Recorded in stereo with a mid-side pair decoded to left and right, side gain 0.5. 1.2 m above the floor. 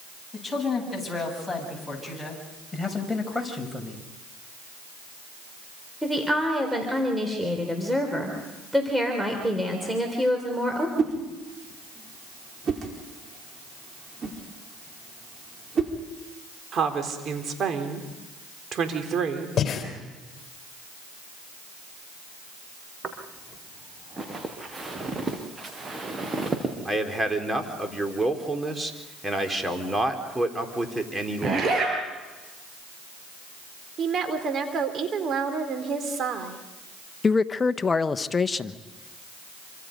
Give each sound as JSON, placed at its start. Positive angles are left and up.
{"t": 0.3, "sound": "a woman speaking", "azimuth_deg": 10, "distance_m": 9.0}
{"t": 2.7, "sound": "a man speaking", "azimuth_deg": 10, "distance_m": 5.0}
{"t": 6.0, "sound": "a woman speaking", "azimuth_deg": -10, "distance_m": 4.0}
{"t": 11.0, "sound": "a whoosh", "azimuth_deg": -40, "distance_m": 4.0}
{"t": 16.7, "sound": "a woman speaking", "azimuth_deg": -50, "distance_m": 4.0}
{"t": 19.6, "sound": "breathing", "azimuth_deg": 45, "distance_m": 4.0}
{"t": 23.0, "sound": "footsteps", "azimuth_deg": -25, "distance_m": 5.5}
{"t": 26.9, "sound": "a man speaking", "azimuth_deg": -15, "distance_m": 3.5}
{"t": 31.4, "sound": "a zipper", "azimuth_deg": -40, "distance_m": 8.5}
{"t": 34.0, "sound": "a woman speaking", "azimuth_deg": -50, "distance_m": 3.5}
{"t": 37.2, "sound": "a man speaking", "azimuth_deg": 25, "distance_m": 1.0}